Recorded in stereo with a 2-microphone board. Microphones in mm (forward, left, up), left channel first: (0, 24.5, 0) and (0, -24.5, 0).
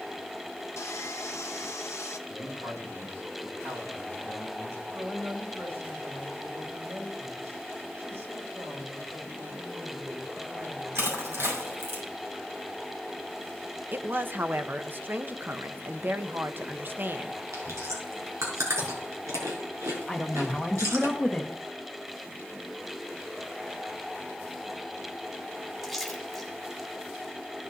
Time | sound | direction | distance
0.8 | sawing | 75° left (ahead or behind) | 0.9 m
2.3 | a man speaking | 80° right | 7.5 m
4.9 | a woman speaking | 70° right (ahead or behind) | 7.5 m
10.9 | crushing | 60° right (ahead or behind) | 6.5 m
13.9 | a woman speaking | 40° right (ahead or behind) | 0.8 m
17.5 | chewing | 80° right | 5 m
20.1 | a woman speaking | 5° right (ahead or behind) | 1.1 m
25.8 | a splash | 5° right (ahead or behind) | 3.5 m